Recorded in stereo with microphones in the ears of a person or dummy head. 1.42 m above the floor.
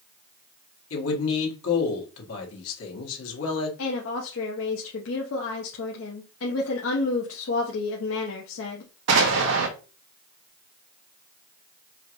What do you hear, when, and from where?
0.9 s a man speaking: 85° left, 1.7 m
3.8 s a woman speaking: 75° left (ahead or behind), 0.9 m
9.1 s an explosion: 65° right (ahead or behind), 1.0 m